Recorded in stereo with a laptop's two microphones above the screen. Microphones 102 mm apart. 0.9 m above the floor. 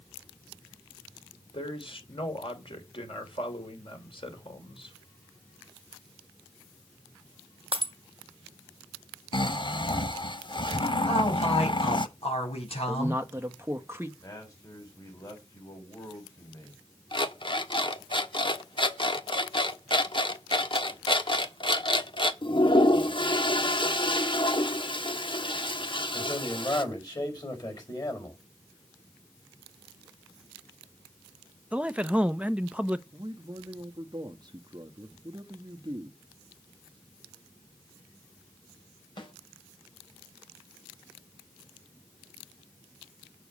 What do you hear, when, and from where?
1.5 s a man speaking: 55° left (ahead or behind), 3 m
7.7 s breaking glass: 65° right (ahead or behind), 1.6 m
9.3 s snoring: 50° left (ahead or behind), 0.7 m
11.1 s a man speaking: 70° left (ahead or behind), 5.5 m
12.9 s a woman speaking: 25° right (ahead or behind), 1.4 m
14.2 s a man speaking: 35° left (ahead or behind), 5 m
17.1 s an alarm clock: 50° left (ahead or behind), 1.3 m
22.4 s a toilet flushing: 50° left (ahead or behind), 1.1 m
26.1 s a man speaking: 40° left (ahead or behind), 4 m
31.7 s a man speaking: 10° right (ahead or behind), 0.8 m
33.1 s a man speaking: 45° right (ahead or behind), 1.1 m
39.2 s a snare drum: 50° left (ahead or behind), 4.5 m